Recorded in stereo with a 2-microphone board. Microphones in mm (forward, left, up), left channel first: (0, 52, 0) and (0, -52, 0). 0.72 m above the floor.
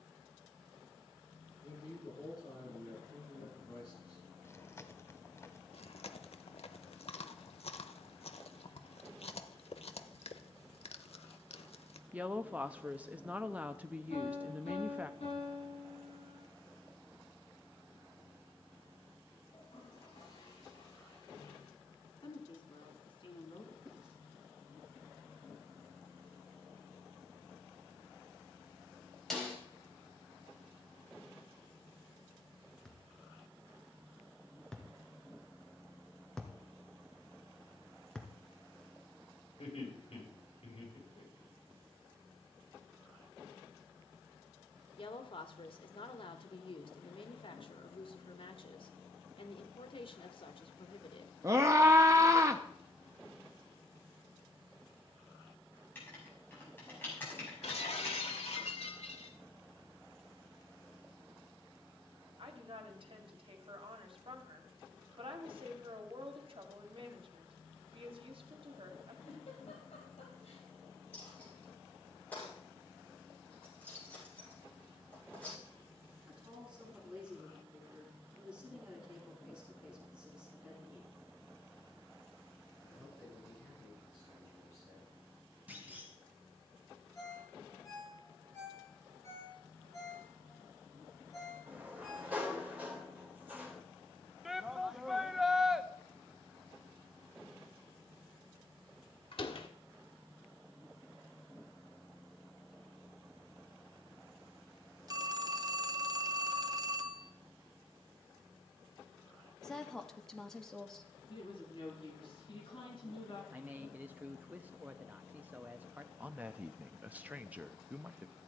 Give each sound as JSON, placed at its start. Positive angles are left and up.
{"t": 1.6, "sound": "a man speaking", "side_deg": 45, "distance_m": 7.0}
{"t": 4.4, "sound": "chewing", "side_deg": 25, "distance_m": 1.1}
{"t": 5.7, "sound": "chewing", "side_deg": 75, "distance_m": 0.8}
{"t": 12.1, "sound": "a woman speaking", "side_deg": -15, "distance_m": 0.5}
{"t": 14.1, "sound": "a piano", "side_deg": 75, "distance_m": 9.5}
{"t": 19.5, "sound": "a toilet flushing", "side_deg": 45, "distance_m": 6.0}
{"t": 22.2, "sound": "a woman speaking", "side_deg": 55, "distance_m": 2.0}
{"t": 23.9, "sound": "writing", "side_deg": -5, "distance_m": 7.0}
{"t": 29.3, "sound": "a snare drum", "side_deg": 5, "distance_m": 3.5}
{"t": 32.9, "sound": "a thud", "side_deg": 5, "distance_m": 1.6}
{"t": 39.6, "sound": "laughter", "side_deg": 70, "distance_m": 5.0}
{"t": 45.0, "sound": "a woman speaking", "side_deg": 60, "distance_m": 1.5}
{"t": 51.4, "sound": "a scream", "side_deg": -30, "distance_m": 0.7}
{"t": 56.0, "sound": "writing", "side_deg": 20, "distance_m": 6.0}
{"t": 57.6, "sound": "breaking glass", "side_deg": 85, "distance_m": 1.5}
{"t": 62.4, "sound": "a woman speaking", "side_deg": -55, "distance_m": 2.0}
{"t": 69.2, "sound": "a giggle", "side_deg": 80, "distance_m": 4.0}
{"t": 71.1, "sound": "a dropped coin", "side_deg": 15, "distance_m": 8.5}
{"t": 76.3, "sound": "a woman speaking", "side_deg": -10, "distance_m": 7.0}
{"t": 82.8, "sound": "a man speaking", "side_deg": 25, "distance_m": 6.5}
{"t": 85.7, "sound": "a clunk", "side_deg": -15, "distance_m": 3.0}
{"t": 87.2, "sound": "a ringtone", "side_deg": 30, "distance_m": 7.5}
{"t": 91.7, "sound": "a sliding door", "side_deg": -15, "distance_m": 3.5}
{"t": 94.5, "sound": "a shout", "side_deg": -5, "distance_m": 0.8}
{"t": 99.3, "sound": "a door slam", "side_deg": 65, "distance_m": 1.4}
{"t": 105.1, "sound": "a phone ringing", "side_deg": -40, "distance_m": 0.7}
{"t": 109.6, "sound": "a woman speaking", "side_deg": 5, "distance_m": 1.2}
{"t": 111.3, "sound": "a woman speaking", "side_deg": 50, "distance_m": 6.5}
{"t": 113.5, "sound": "a man speaking", "side_deg": -15, "distance_m": 0.5}
{"t": 116.2, "sound": "a man speaking", "side_deg": -15, "distance_m": 0.5}